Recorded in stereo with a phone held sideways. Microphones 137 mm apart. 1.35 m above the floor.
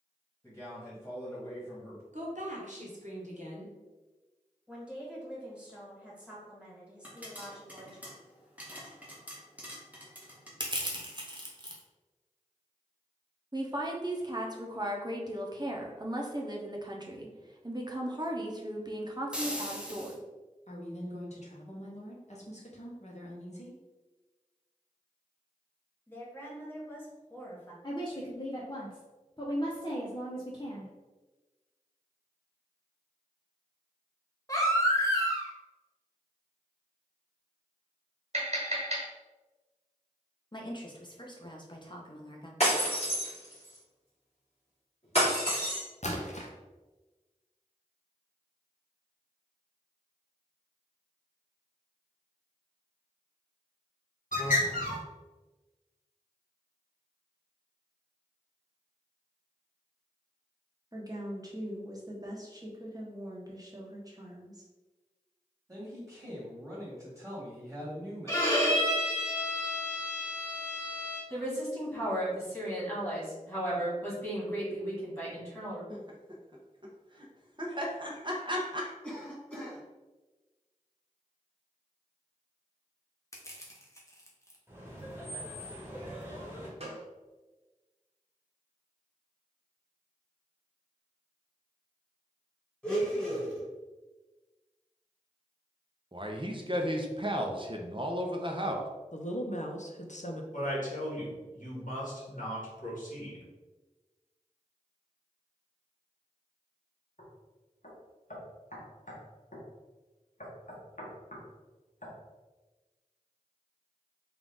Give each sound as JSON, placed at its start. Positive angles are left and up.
{"t": 0.4, "sound": "a man speaking", "side_deg": 20, "distance_m": 1.2}
{"t": 2.1, "sound": "a woman speaking", "side_deg": -65, "distance_m": 1.1}
{"t": 4.7, "sound": "a woman speaking", "side_deg": -10, "distance_m": 1.4}
{"t": 7.0, "sound": "a pop", "side_deg": -10, "distance_m": 0.9}
{"t": 10.6, "sound": "crushing", "side_deg": -35, "distance_m": 0.7}
{"t": 13.5, "sound": "a woman speaking", "side_deg": -30, "distance_m": 0.6}
{"t": 19.3, "sound": "frying", "side_deg": -5, "distance_m": 0.6}
{"t": 20.7, "sound": "a woman speaking", "side_deg": 55, "distance_m": 1.0}
{"t": 26.1, "sound": "a woman speaking", "side_deg": 15, "distance_m": 1.1}
{"t": 27.8, "sound": "a woman speaking", "side_deg": 30, "distance_m": 0.6}
{"t": 34.5, "sound": "a baby crying", "side_deg": 25, "distance_m": 0.8}
{"t": 38.3, "sound": "tapping", "side_deg": -50, "distance_m": 1.5}
{"t": 40.5, "sound": "a woman speaking", "side_deg": 35, "distance_m": 0.7}
{"t": 42.6, "sound": "breaking glass", "side_deg": 50, "distance_m": 1.8}
{"t": 46.0, "sound": "a splash", "side_deg": 55, "distance_m": 0.6}
{"t": 54.3, "sound": "a bird", "side_deg": 70, "distance_m": 1.8}
{"t": 60.9, "sound": "a woman speaking", "side_deg": -25, "distance_m": 0.9}
{"t": 65.7, "sound": "a man speaking", "side_deg": -15, "distance_m": 1.3}
{"t": 68.3, "sound": "a violin", "side_deg": 20, "distance_m": 1.1}
{"t": 71.3, "sound": "a woman speaking", "side_deg": 20, "distance_m": 2.0}
{"t": 75.9, "sound": "laughter", "side_deg": -35, "distance_m": 0.6}
{"t": 79.0, "sound": "a cough", "side_deg": 10, "distance_m": 1.6}
{"t": 83.3, "sound": "crushing", "side_deg": 20, "distance_m": 0.7}
{"t": 84.7, "sound": "laughter", "side_deg": -15, "distance_m": 1.2}
{"t": 86.8, "sound": "a gunshot", "side_deg": -50, "distance_m": 0.8}
{"t": 92.8, "sound": "a blender", "side_deg": 5, "distance_m": 1.6}
{"t": 96.1, "sound": "a man speaking", "side_deg": -40, "distance_m": 0.5}
{"t": 99.1, "sound": "a woman speaking", "side_deg": 60, "distance_m": 0.5}
{"t": 100.5, "sound": "a woman speaking", "side_deg": 70, "distance_m": 1.5}
{"t": 107.2, "sound": "knocking", "side_deg": 65, "distance_m": 0.9}